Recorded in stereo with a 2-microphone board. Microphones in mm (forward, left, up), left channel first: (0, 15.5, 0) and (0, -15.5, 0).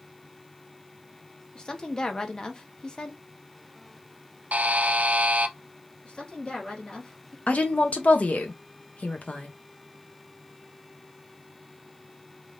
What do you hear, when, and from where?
1.6 s a woman speaking: 25° left (ahead or behind), 0.7 m
4.5 s a buzzer: 55° right (ahead or behind), 0.5 m
6.0 s a woman speaking: 25° left (ahead or behind), 2 m
7.5 s a woman speaking: 50° left (ahead or behind), 0.9 m